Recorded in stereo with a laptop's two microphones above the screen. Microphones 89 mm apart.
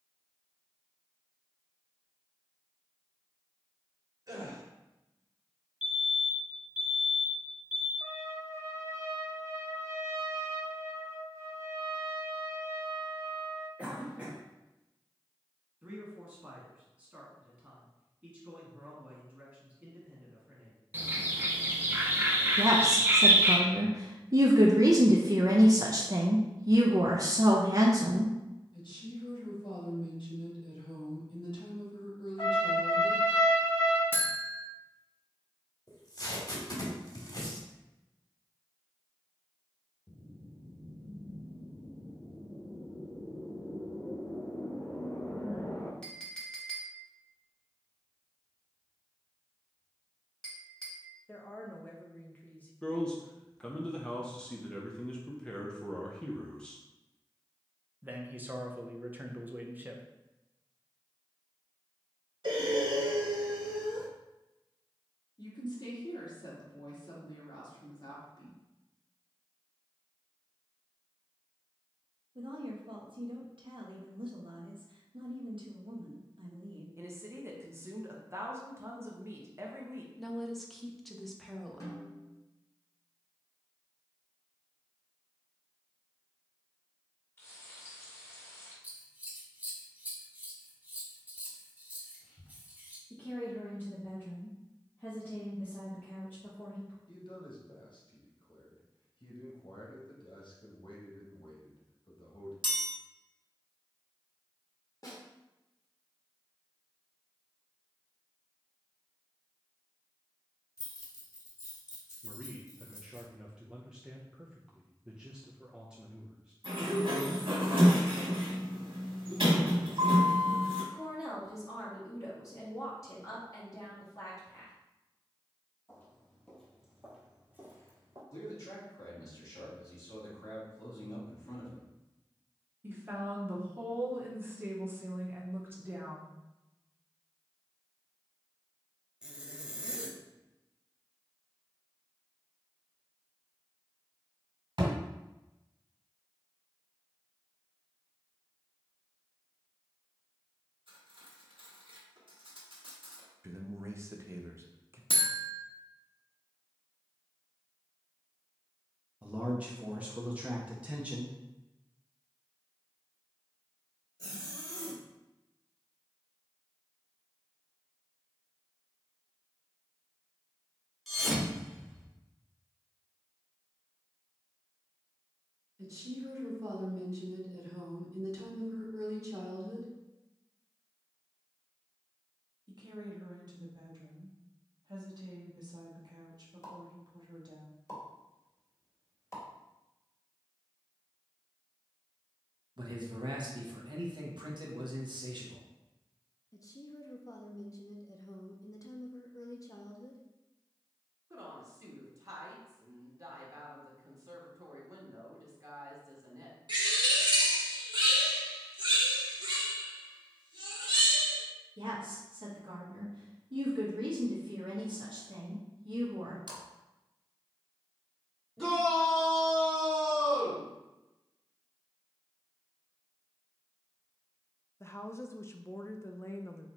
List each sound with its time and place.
4.3 s a gasp: 45° right (ahead or behind), 1.7 m
5.8 s a fire alarm: 10° right (ahead or behind), 1.3 m
8.0 s a trumpet: 35° right (ahead or behind), 1.0 m
13.8 s a cough: 15° right (ahead or behind), 0.8 m
15.8 s a man speaking: 20° right (ahead or behind), 1.3 m
20.9 s a bird: 25° right (ahead or behind), 1.0 m
22.6 s a woman speaking: 40° right (ahead or behind), 0.6 m
28.7 s a woman speaking: 65° left (ahead or behind), 2 m
32.4 s a trumpet: 65° left (ahead or behind), 1.6 m
34.1 s a buzzer: 25° left (ahead or behind), 0.7 m
35.9 s tape being pulled: 50° left (ahead or behind), 1.0 m
40.1 s a whoosh: 30° left (ahead or behind), 0.8 m
46.0 s a clink: 10° left (ahead or behind), 1.5 m
51.3 s a woman speaking: 20° left (ahead or behind), 1.1 m
52.8 s a man speaking: 10° left (ahead or behind), 0.7 m
58.0 s a man speaking: 20° right (ahead or behind), 0.6 m
62.4 s breathing: 70° right (ahead or behind), 1.6 m
65.4 s a woman speaking: 55° left (ahead or behind), 1.8 m
72.3 s a woman speaking: 70° right (ahead or behind), 1.1 m
77.0 s a woman speaking: 30° right (ahead or behind), 1.1 m
80.2 s a woman speaking: centre (ahead or behind), 1.0 m
81.8 s a snare drum: 35° left (ahead or behind), 1.8 m
87.4 s frying: 30° left (ahead or behind), 2.5 m
88.8 s scissors: 20° right (ahead or behind), 1.7 m
93.1 s a woman speaking: 20° left (ahead or behind), 1.2 m
97.1 s a man speaking: 65° left (ahead or behind), 1.1 m
102.6 s a chime: 70° right (ahead or behind), 1.7 m
105.0 s a snare drum: 45° left (ahead or behind), 1.7 m
110.8 s keys jangling: 35° left (ahead or behind), 2.5 m
112.2 s a man speaking: 10° right (ahead or behind), 0.6 m
116.6 s a sliding door: 85° right, 1.8 m
120.9 s a woman speaking: 40° left (ahead or behind), 2.0 m
125.9 s footsteps: 20° left (ahead or behind), 1.9 m; by 128.2 s 35° right (ahead or behind), 1.9 m
128.3 s a man speaking: 40° left (ahead or behind), 2 m
132.8 s a woman speaking: 25° right (ahead or behind), 0.9 m
139.2 s a zipper: 10° right (ahead or behind), 0.8 m
144.8 s a thud: 65° right (ahead or behind), 2 m
150.9 s cutlery clinking: 85° right, 1.4 m
153.4 s a man speaking: 30° right (ahead or behind), 0.5 m
155.1 s a buzzer: 85° left, 0.7 m
159.2 s a man speaking: 15° right (ahead or behind), 0.9 m
164.2 s a zipper: 40° left (ahead or behind), 2 m
171.1 s a thud: centre (ahead or behind), 0.7 m
175.8 s a woman speaking: 35° right (ahead or behind), 1.1 m
182.7 s a woman speaking: 50° right (ahead or behind), 1.1 m
186.6 s a pop: 35° left (ahead or behind), 2 m
192.8 s a man speaking: 60° right (ahead or behind), 1.3 m
196.5 s a woman speaking: 40° left (ahead or behind), 0.5 m
201.3 s a woman speaking: 40° right (ahead or behind), 1.1 m
206.7 s a bird: 60° right (ahead or behind), 1.1 m
211.8 s a woman speaking: 65° right (ahead or behind), 1.2 m
216.5 s a splash: 55° right (ahead or behind), 2 m
218.6 s a shout: 5° left (ahead or behind), 1.9 m
224.8 s a woman speaking: 30° left (ahead or behind), 0.5 m